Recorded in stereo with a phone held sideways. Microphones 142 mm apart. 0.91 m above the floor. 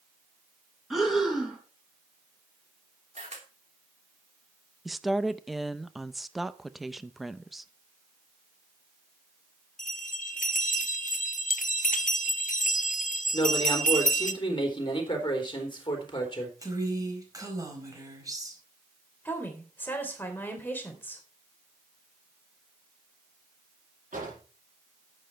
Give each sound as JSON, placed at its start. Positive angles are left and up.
{"t": 0.9, "sound": "breathing", "side_deg": 0, "distance_m": 3.0}
{"t": 3.1, "sound": "a camera shutter", "side_deg": -55, "distance_m": 3.0}
{"t": 4.8, "sound": "a woman speaking", "side_deg": 0, "distance_m": 0.7}
{"t": 9.8, "sound": "a bell", "side_deg": 65, "distance_m": 0.9}
{"t": 13.3, "sound": "a man speaking", "side_deg": 35, "distance_m": 3.5}
{"t": 16.6, "sound": "a woman speaking", "side_deg": -25, "distance_m": 4.0}
{"t": 19.2, "sound": "a woman speaking", "side_deg": 15, "distance_m": 3.5}
{"t": 24.1, "sound": "a drawer", "side_deg": -70, "distance_m": 7.0}